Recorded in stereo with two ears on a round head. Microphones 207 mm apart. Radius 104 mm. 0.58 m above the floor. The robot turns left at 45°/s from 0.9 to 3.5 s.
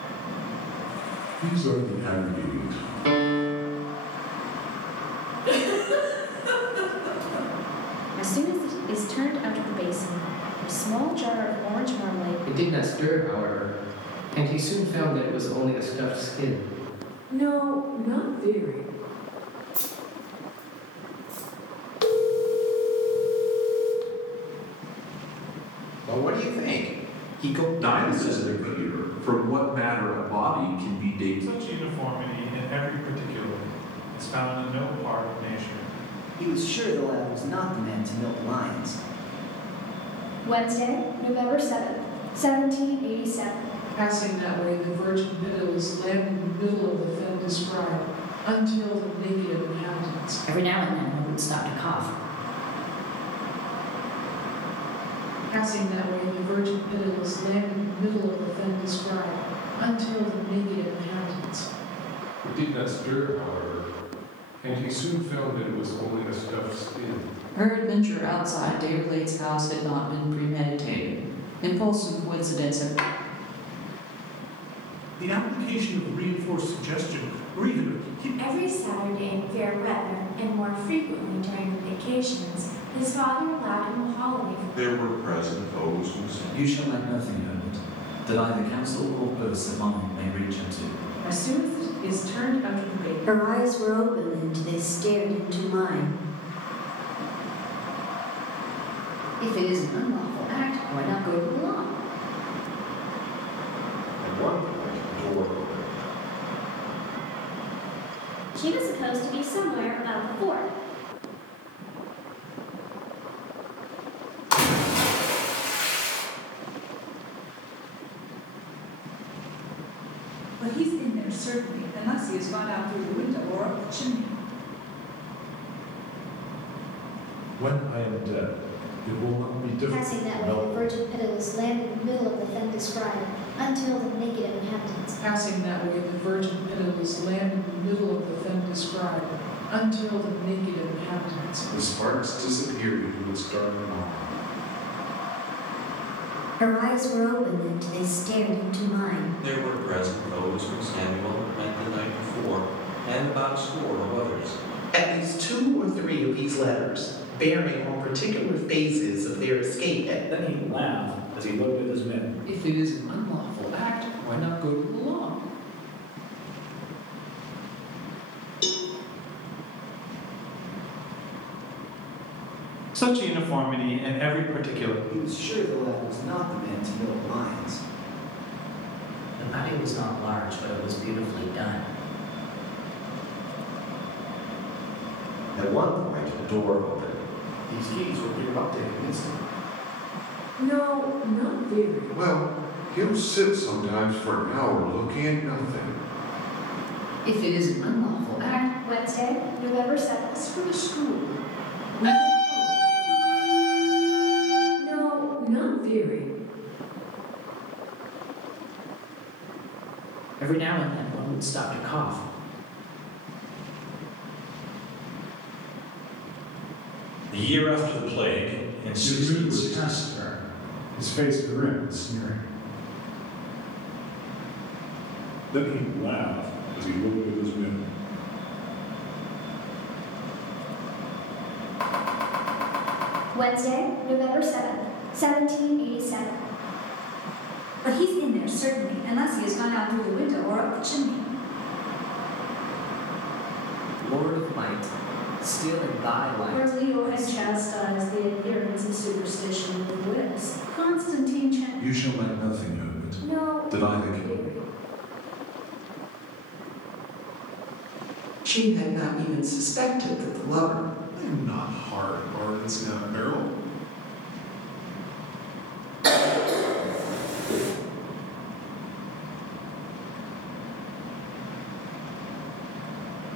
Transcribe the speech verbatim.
These are the handmaidens. As soon as it is turned out of the basin, a small jar of orange marmalade... It did not stir, however, and he soon found that it was only a stuffed skin. No, not very. Well, what do you think? He go Dinah says they're clear from what matter a body can be dated. Such uniformity in every particular is found in no part of nature. He was sure the lad was not the man to milk lions. Wednesday, November seventh, seventeen eighty-seven. Passing that way, the virgin widows landed in the middle of the fen described, untilled and naked of inhabitants. Every now and then, one would stop to cough. Passing that way, the virgin widows landed in the middle of the fen described, untilled and naked of inhabitants. It did not stir, however, and he soon found that it was only a stuffed skin. Her adventure outside Déroulate's house had not been premeditated. Impulse and coincidence had... The application of reinforced suggestion, or even every Saturday in fair weather, and more frequently during the vacations, his father allowed him a holiday. There were present those who said, "You shall let nothing, Herbert, that either counsel or purse among may reach unto." As soon as it is turned out of the way, her eyes were open and they stared into mine. If it is an unlawful act, why not go to the law? At one point, the door opened. She was supposed to be somewhere about the fort. Well, he's in there, certainly, unless he has gone out through the window or up the chimney. When I am dead, it will not be difficult. Passing that way, no. The virgin pitiless landed in the middle of the fen described, untilled and naked of inhabitants. Passing that way, the virgin pitiless landed in the middle of the fen described, untilled and naked of inhabitants. The sparks disappeared into its dark mouth. Her eyes were open and they stared into mine. There were present those whom Samuel met the night before, and about a score of others. At least two or three of these letters, bearing on particular phases of their escape. Then he laughed as he looked at his men. If it is an unlawful act, why not go to the law? Such uniformity in every particular. He was sure the lad was not the man to milk lions. The body was not large, but it was beautifully done. At one point, the door opened. These keys were given up to him instantly. No, not very. Well, he'll sit sometimes for an hour looking at nothing. If it is an unlawful act, Wednesday, November seventh. It's for the school. No, not very. Every now and then, one would stop to cough. The year after the plague, in sixteen sixty-seven, his face grim and sneering. Then he laughed as he looked at his men. Wednesday, November seventh, seventeen eighty-seven. But he's in there, certainly, unless he has gone out through the window or up the chimney. Lord of Light, still in thy light. Where Leo has chastised the adherents of superstition with whips. Constantine Chen. You shall let nothing, Herbert. No. Deny the king. She had not even suspected that the lover. I am not hard barns in a barrel.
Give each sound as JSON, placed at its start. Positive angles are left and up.
{"t": 1.4, "sound": "a man speaking", "azimuth_deg": -70, "distance_m": 1.9}
{"t": 3.0, "sound": "a piano", "side_deg": -60, "distance_m": 1.0}
{"t": 5.4, "sound": "a giggle", "side_deg": -30, "distance_m": 1.8}
{"t": 8.2, "sound": "a woman speaking", "side_deg": 0, "distance_m": 0.6}
{"t": 12.5, "sound": "a man speaking", "side_deg": -35, "distance_m": 1.3}
{"t": 17.3, "sound": "a woman speaking", "side_deg": -15, "distance_m": 1.9}
{"t": 19.7, "sound": "keys jangling", "side_deg": -45, "distance_m": 1.5}
{"t": 22.0, "sound": "a phone ringing", "side_deg": 70, "distance_m": 0.6}
{"t": 26.1, "sound": "a man speaking", "side_deg": 20, "distance_m": 0.6}
{"t": 27.8, "sound": "a man speaking", "side_deg": -10, "distance_m": 1.9}
{"t": 31.4, "sound": "a man speaking", "side_deg": -25, "distance_m": 1.8}
{"t": 36.4, "sound": "a man speaking", "side_deg": 5, "distance_m": 0.7}
{"t": 40.5, "sound": "a woman speaking", "side_deg": 25, "distance_m": 0.6}
{"t": 44.0, "sound": "a woman speaking", "side_deg": 5, "distance_m": 1.7}
{"t": 50.5, "sound": "a man speaking", "side_deg": -30, "distance_m": 0.8}
{"t": 55.5, "sound": "a woman speaking", "side_deg": -35, "distance_m": 1.2}
{"t": 62.4, "sound": "a man speaking", "side_deg": -35, "distance_m": 0.8}
{"t": 67.6, "sound": "a woman speaking", "side_deg": 15, "distance_m": 0.6}
{"t": 73.0, "sound": "a drawer", "side_deg": 55, "distance_m": 0.7}
{"t": 75.2, "sound": "a man speaking", "side_deg": -15, "distance_m": 0.7}
{"t": 78.4, "sound": "a woman speaking", "side_deg": -30, "distance_m": 0.8}
{"t": 84.8, "sound": "a man speaking", "side_deg": 15, "distance_m": 1.4}
{"t": 86.5, "sound": "a man speaking", "side_deg": 25, "distance_m": 1.0}
{"t": 91.2, "sound": "a woman speaking", "side_deg": -10, "distance_m": 1.2}
{"t": 93.3, "sound": "a woman speaking", "side_deg": 0, "distance_m": 1.0}
{"t": 99.4, "sound": "a woman speaking", "side_deg": -5, "distance_m": 0.6}
{"t": 104.2, "sound": "a man speaking", "side_deg": 20, "distance_m": 1.0}
{"t": 108.6, "sound": "a woman speaking", "side_deg": 30, "distance_m": 1.8}
{"t": 114.5, "sound": "a splash", "side_deg": 20, "distance_m": 1.0}
{"t": 120.6, "sound": "a woman speaking", "side_deg": -15, "distance_m": 0.8}
{"t": 127.6, "sound": "a man speaking", "side_deg": -35, "distance_m": 1.1}
{"t": 129.9, "sound": "a woman speaking", "side_deg": 0, "distance_m": 0.9}
{"t": 135.2, "sound": "a woman speaking", "side_deg": -5, "distance_m": 1.1}
{"t": 141.7, "sound": "a man speaking", "side_deg": -55, "distance_m": 1.4}
{"t": 146.6, "sound": "a woman speaking", "side_deg": 35, "distance_m": 0.8}
{"t": 149.4, "sound": "a man speaking", "side_deg": -25, "distance_m": 0.8}
{"t": 154.9, "sound": "a woman speaking", "side_deg": 5, "distance_m": 1.8}
{"t": 160.3, "sound": "a man speaking", "side_deg": -10, "distance_m": 1.0}
{"t": 162.5, "sound": "a woman speaking", "side_deg": -25, "distance_m": 0.6}
{"t": 168.6, "sound": "a cowbell", "side_deg": 20, "distance_m": 0.6}
{"t": 172.9, "sound": "a man speaking", "side_deg": 5, "distance_m": 0.6}
{"t": 175.1, "sound": "a man speaking", "side_deg": 10, "distance_m": 1.0}
{"t": 179.4, "sound": "a man speaking", "side_deg": 25, "distance_m": 1.2}
{"t": 185.6, "sound": "a man speaking", "side_deg": 15, "distance_m": 1.2}
{"t": 187.7, "sound": "a man speaking", "side_deg": 15, "distance_m": 1.1}
{"t": 190.6, "sound": "a woman speaking", "side_deg": -15, "distance_m": 1.5}
{"t": 192.2, "sound": "a man speaking", "side_deg": -10, "distance_m": 1.0}
{"t": 197.2, "sound": "a woman speaking", "side_deg": 5, "distance_m": 1.5}
{"t": 198.8, "sound": "a woman speaking", "side_deg": 30, "distance_m": 0.9}
{"t": 200.3, "sound": "a woman speaking", "side_deg": 0, "distance_m": 0.8}
{"t": 202.0, "sound": "a scream", "side_deg": 25, "distance_m": 2.0}
{"t": 204.8, "sound": "a woman speaking", "side_deg": -30, "distance_m": 0.9}
{"t": 210.4, "sound": "a man speaking", "side_deg": 30, "distance_m": 1.4}
{"t": 217.3, "sound": "a man speaking", "side_deg": 25, "distance_m": 0.8}
{"t": 219.0, "sound": "a man speaking", "side_deg": 20, "distance_m": 1.9}
{"t": 225.5, "sound": "a man speaking", "side_deg": 15, "distance_m": 0.7}
{"t": 231.8, "sound": "chopping", "side_deg": 5, "distance_m": 0.7}
{"t": 233.3, "sound": "a woman speaking", "side_deg": -25, "distance_m": 0.8}
{"t": 237.8, "sound": "a woman speaking", "side_deg": -45, "distance_m": 1.2}
{"t": 244.0, "sound": "a man speaking", "side_deg": -15, "distance_m": 0.6}
{"t": 246.5, "sound": "a woman speaking", "side_deg": 20, "distance_m": 1.0}
{"t": 251.8, "sound": "a man speaking", "side_deg": -15, "distance_m": 0.8}
{"t": 253.2, "sound": "a woman speaking", "side_deg": -20, "distance_m": 0.8}
{"t": 258.4, "sound": "a woman speaking", "side_deg": -35, "distance_m": 1.6}
{"t": 261.2, "sound": "a man speaking", "side_deg": -15, "distance_m": 0.7}
{"t": 266.0, "sound": "a cough", "side_deg": -50, "distance_m": 1.0}